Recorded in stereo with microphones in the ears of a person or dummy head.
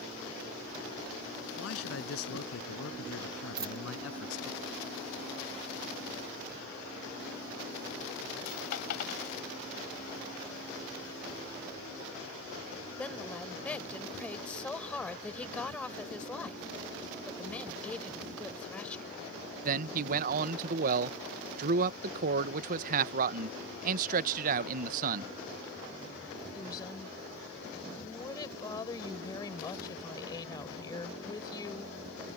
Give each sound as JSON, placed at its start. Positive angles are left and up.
{"t": 1.6, "sound": "a man speaking", "side_deg": 90}
{"t": 3.6, "sound": "a dropped coin", "side_deg": -20}
{"t": 8.4, "sound": "a dropped coin", "side_deg": 60}
{"t": 13.0, "sound": "a woman speaking", "side_deg": 10}
{"t": 19.6, "sound": "a man speaking", "side_deg": -45}
{"t": 26.6, "sound": "a woman speaking", "side_deg": 20}